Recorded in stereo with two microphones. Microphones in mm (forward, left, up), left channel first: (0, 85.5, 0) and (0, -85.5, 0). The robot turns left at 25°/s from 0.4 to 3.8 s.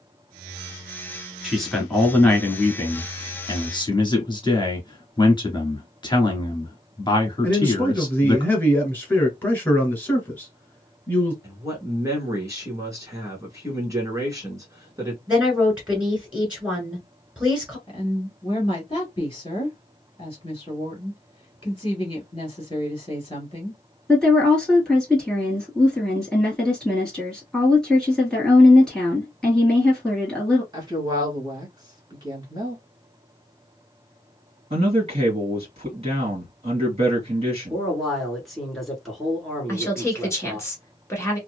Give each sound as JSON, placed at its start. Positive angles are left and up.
{"t": 1.4, "sound": "a man speaking", "azimuth_deg": -175, "distance_m": 1.2}
{"t": 7.4, "sound": "a man speaking", "side_deg": 10, "distance_m": 1.2}
{"t": 11.4, "sound": "a man speaking", "side_deg": -20, "distance_m": 1.2}
{"t": 15.3, "sound": "a woman speaking", "side_deg": -5, "distance_m": 1.1}
{"t": 17.9, "sound": "a woman speaking", "side_deg": 25, "distance_m": 1.4}
{"t": 24.1, "sound": "a woman speaking", "side_deg": 5, "distance_m": 1.6}
{"t": 30.7, "sound": "a woman speaking", "side_deg": -25, "distance_m": 1.5}
{"t": 34.7, "sound": "a man speaking", "side_deg": -35, "distance_m": 2.0}
{"t": 37.7, "sound": "a man speaking", "side_deg": 0, "distance_m": 1.5}
{"t": 39.7, "sound": "a woman speaking", "side_deg": 15, "distance_m": 1.3}